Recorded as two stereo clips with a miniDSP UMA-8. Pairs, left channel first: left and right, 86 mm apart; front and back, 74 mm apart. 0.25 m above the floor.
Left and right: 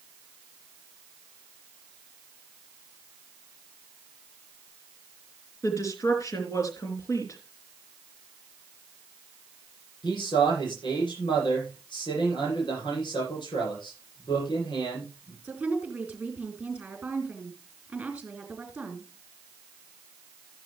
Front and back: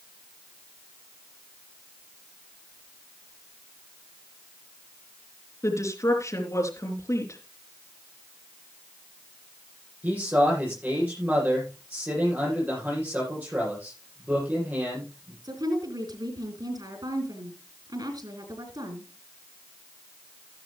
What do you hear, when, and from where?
5.6 s a woman speaking: 40° left, 3.5 m
10.0 s a man speaking: 115° left, 8.5 m
15.4 s a woman speaking: 165° right, 4 m